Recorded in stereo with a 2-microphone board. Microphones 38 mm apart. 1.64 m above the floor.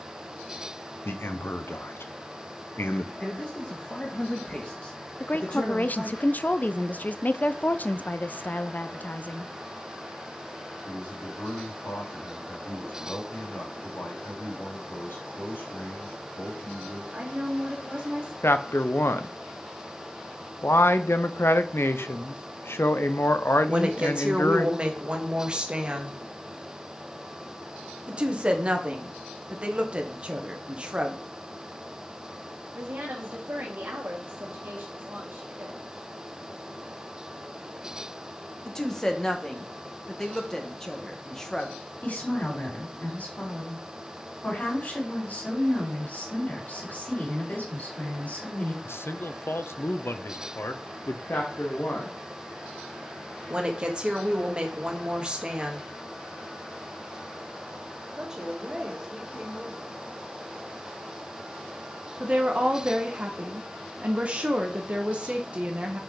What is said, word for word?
The emperor died, and in a distance of five hundred paces. The great corporations who control these industries make their fortunes by this style of advertising. Elizabeth Vernon thought that he was wealthy enough to buy every one of those close-range, bolt-user. I know what it was myself. Chapter one. Why democratic nations show a more ardent when it gets and here, enduring... we will make one more stand. The two said nothing, but they looked at each other and shrugged. Rosanna was deferring the hour of the subjugation as long as she could. The two said nothing, but they looked at each other and shrugged. He smiled at her and was followed. For how should one so young and slender succeed in a business wherein so many... A single false move on his part with chapter one. When it gets here, we will make one more stand. Such a way as we came over. But they were all very happy, and were sure that there was safety in their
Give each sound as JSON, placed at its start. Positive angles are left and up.
{"t": 1.1, "sound": "a man speaking", "side_deg": 75, "distance_m": 0.8}
{"t": 3.2, "sound": "a man speaking", "side_deg": 35, "distance_m": 1.6}
{"t": 5.2, "sound": "a woman speaking", "side_deg": 45, "distance_m": 0.6}
{"t": 10.8, "sound": "a man speaking", "side_deg": 70, "distance_m": 3.5}
{"t": 17.1, "sound": "a woman speaking", "side_deg": -25, "distance_m": 2.5}
{"t": 18.4, "sound": "a man speaking", "side_deg": 90, "distance_m": 0.7}
{"t": 23.7, "sound": "a woman speaking", "side_deg": -25, "distance_m": 1.7}
{"t": 28.1, "sound": "a woman speaking", "side_deg": -25, "distance_m": 1.4}
{"t": 32.7, "sound": "a woman speaking", "side_deg": -50, "distance_m": 1.8}
{"t": 38.6, "sound": "a woman speaking", "side_deg": 15, "distance_m": 1.5}
{"t": 42.0, "sound": "a woman speaking", "side_deg": 45, "distance_m": 4.0}
{"t": 48.8, "sound": "a man speaking", "side_deg": 80, "distance_m": 0.7}
{"t": 51.3, "sound": "a man speaking", "side_deg": 80, "distance_m": 1.7}
{"t": 53.5, "sound": "a woman speaking", "side_deg": -25, "distance_m": 1.9}
{"t": 58.2, "sound": "a woman speaking", "side_deg": -15, "distance_m": 2.5}
{"t": 62.2, "sound": "a woman speaking", "side_deg": -30, "distance_m": 1.0}